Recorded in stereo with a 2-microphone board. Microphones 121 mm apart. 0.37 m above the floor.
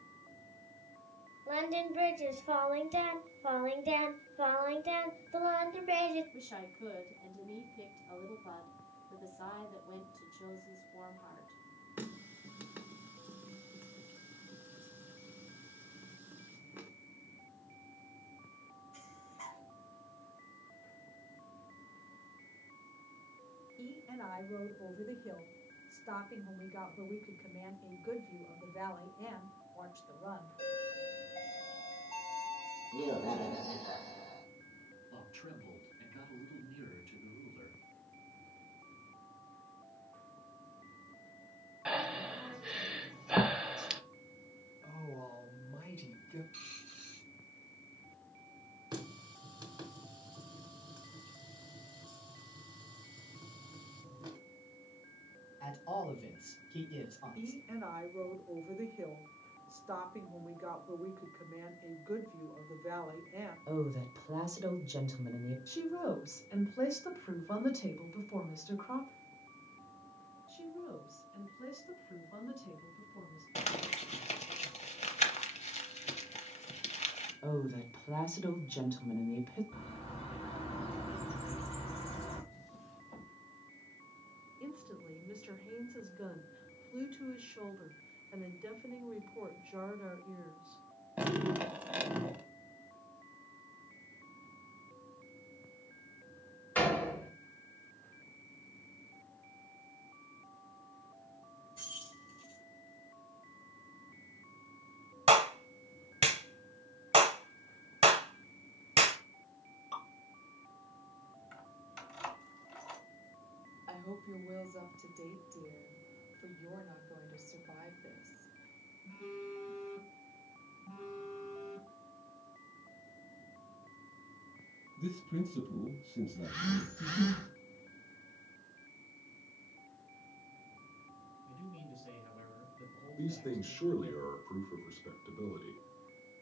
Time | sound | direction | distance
1.5 | singing | 65° right (ahead or behind) | 0.6 m
6.3 | a woman speaking | 40° left (ahead or behind) | 3 m
12.0 | a running tap | 15° right (ahead or behind) | 0.6 m
18.9 | breathing | 65° left (ahead or behind) | 3 m
23.8 | a woman speaking | 25° left (ahead or behind) | 1.1 m
30.6 | a doorbell | 55° left (ahead or behind) | 3.5 m
35.1 | a man speaking | 50° left (ahead or behind) | 3.5 m
41.9 | breathing | 5° right (ahead or behind) | 0.7 m
44.8 | a man speaking | 15° left (ahead or behind) | 1.2 m
46.5 | a dropped coin | 80° left | 4 m
48.9 | a running tap | 35° right (ahead or behind) | 1.1 m
55.6 | a man speaking | 45° left (ahead or behind) | 2.0 m
57.4 | a woman speaking | 20° right (ahead or behind) | 1.0 m
63.7 | a woman speaking | 25° right (ahead or behind) | 1.1 m
65.7 | a woman speaking | 25° left (ahead or behind) | 1.3 m
70.5 | a woman speaking | 55° left (ahead or behind) | 4 m
73.5 | crumpling | 70° left (ahead or behind) | 0.8 m
77.4 | a woman speaking | 15° left (ahead or behind) | 1.1 m
79.7 | a bird | 60° left (ahead or behind) | 2 m
82.5 | a drawer | 60° left (ahead or behind) | 3.5 m
84.6 | a woman speaking | 10° right (ahead or behind) | 0.9 m
91.2 | dripping | 10° right (ahead or behind) | 0.6 m
96.8 | a door slam | 15° left (ahead or behind) | 1.0 m
101.8 | keys jangling | 50° left (ahead or behind) | 3 m
105.3 | a clap | 55° right (ahead or behind) | 1.2 m
109.9 | dripping | 65° left (ahead or behind) | 2.0 m
111.5 | keys jangling | 5° left (ahead or behind) | 1.3 m
113.9 | a woman speaking | 25° right (ahead or behind) | 0.9 m
119.0 | a phone buzzing | 45° left (ahead or behind) | 3.5 m
125.0 | a man speaking | 45° left (ahead or behind) | 4 m
126.3 | a phone buzzing | 10° left (ahead or behind) | 1.0 m
131.5 | a man speaking | 50° left (ahead or behind) | 4 m
133.2 | a man speaking | 20° left (ahead or behind) | 1.5 m